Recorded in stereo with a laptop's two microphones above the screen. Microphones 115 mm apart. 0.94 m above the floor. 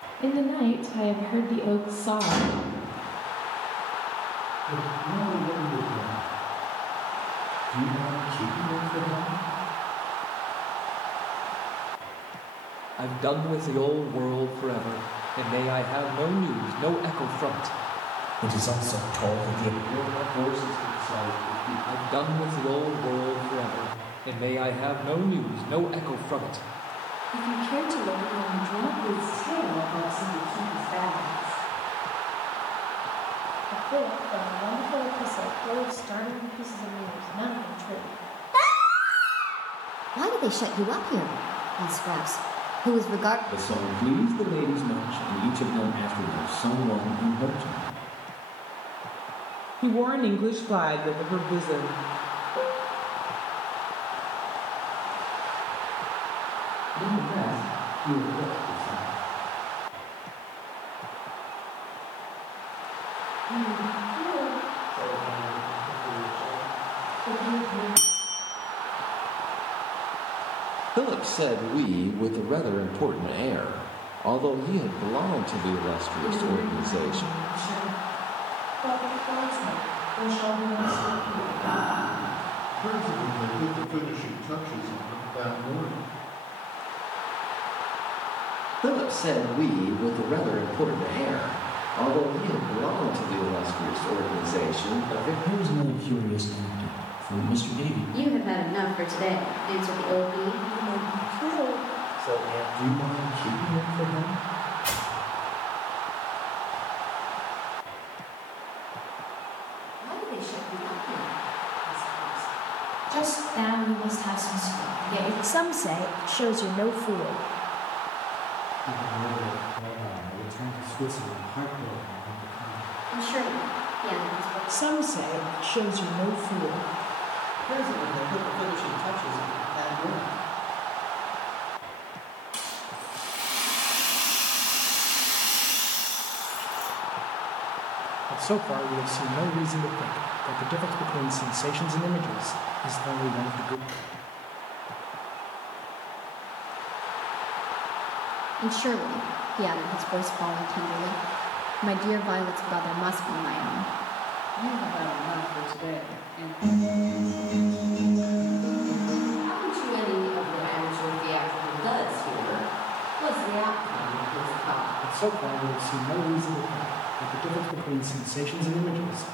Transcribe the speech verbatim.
In the night I have heard the oak sob. But now what are you doing? Do you want to keep me for them? I've done with the old world forever, and may I have no news, no echo from it. It is also told that the voices themselves. I've done with the old world forever, and may I have no news, no echo from it. If you care to look upon the Dragwood's tale about some of the king's ballads. A fifth of a wonderful epistle full of startling pieces of news, none of them true. Why did they shut you up here? Asked Scraps, who was regarded. The song pleased the ladies much, and each of them afterwards sung one in her turn. He wore an English flag over her bosom. In the rest, you were looked this time. Philip said we with a rather important air, although he had belonged to the illustrious organization. Principally, they put the finishing touches on it that morning. Philip said we with a rather important air, although he had belonged to the illustrious organization. Here is another curious anecdote from Mister Davy. You have had enough for today, answered the old bee. So, Aunt, do you mind keeping it for him? Why did they shut you up here? Just now you must have some sleep. Yet some say it shows you're no fool. Even later, I returned to Switzerland heartbroken and unkind. I'm sure yeah, some say it shows you're no fool. Presently, they put the finishing touches on that morning. So far, we have seen no reason to think that the difference between sensations and images is only one of the good. And surely, he added, his voice falling tenderly, my dear Violet's brother must be my own. You have had enough for today. Haven't you any of your amateur theatrical duds here? What's the outcome of this talk? So far, we have seen no reason to think that the difference between sensations and images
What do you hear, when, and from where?
0.2 s a woman speaking: 60° left (ahead or behind), 0.7 m
2.2 s a door slam: 20° right (ahead or behind), 4.5 m
4.7 s a man speaking: 45° right (ahead or behind), 4 m
7.7 s a man speaking: 75° right (ahead or behind), 2 m
13.0 s a man speaking: 30° right (ahead or behind), 0.7 m
18.4 s a man speaking: 30° left (ahead or behind), 1.7 m
19.9 s a man speaking: 80° right, 5 m
21.9 s a man speaking: 40° right (ahead or behind), 0.7 m
27.3 s a woman speaking: 5° left (ahead or behind), 1.8 m
29.0 s a woman speaking: 10° left (ahead or behind), 2 m
33.7 s a woman speaking: 60° right (ahead or behind), 1.3 m
38.5 s a baby crying: 30° left (ahead or behind), 0.9 m
40.2 s a woman speaking: 30° right (ahead or behind), 0.7 m
43.5 s a man speaking: 60° left (ahead or behind), 0.9 m
49.8 s a woman speaking: 40° right (ahead or behind), 0.6 m
52.5 s a piano: 5° left (ahead or behind), 0.5 m
57.0 s a man speaking: 30° right (ahead or behind), 2 m
63.5 s a man speaking: 40° right (ahead or behind), 3.5 m
68.0 s a bell: 80° right, 1.6 m
71.0 s a woman speaking: 50° right (ahead or behind), 0.8 m
76.2 s a woman speaking: 35° right (ahead or behind), 4 m
78.8 s a woman speaking: 80° right, 4 m
80.8 s breathing: 15° right (ahead or behind), 1.2 m
82.7 s a man speaking: 15° left (ahead or behind), 3 m
88.8 s a woman speaking: 15° left (ahead or behind), 1.1 m
95.4 s a man speaking: 70° left (ahead or behind), 1.4 m
98.1 s a woman speaking: 5° right (ahead or behind), 2 m
100.7 s a man speaking: 25° right (ahead or behind), 1.8 m
102.8 s a man speaking: 20° left (ahead or behind), 3 m
104.8 s tearing paper: 15° left (ahead or behind), 1.3 m
110.0 s a woman speaking: 25° right (ahead or behind), 5 m
113.1 s a woman speaking: 30° right (ahead or behind), 3.5 m
115.4 s a woman speaking: 25° left (ahead or behind), 0.6 m
118.8 s a man speaking: 70° left (ahead or behind), 1.8 m
123.1 s a woman speaking: 15° right (ahead or behind), 3 m
124.7 s a woman speaking: 75° right (ahead or behind), 1.0 m
127.6 s a man speaking: 60° right (ahead or behind), 2.5 m
132.5 s a rattle: 15° right (ahead or behind), 5 m
138.3 s a man speaking: 5° left (ahead or behind), 0.5 m
143.9 s a drawer: 20° right (ahead or behind), 3.5 m
148.6 s a woman speaking: 30° right (ahead or behind), 0.8 m
154.6 s a woman speaking: 40° left (ahead or behind), 1.1 m
156.6 s a guitar: 30° right (ahead or behind), 5 m
159.4 s a woman speaking: 70° right (ahead or behind), 4 m
165.0 s a man speaking: 15° left (ahead or behind), 1.9 m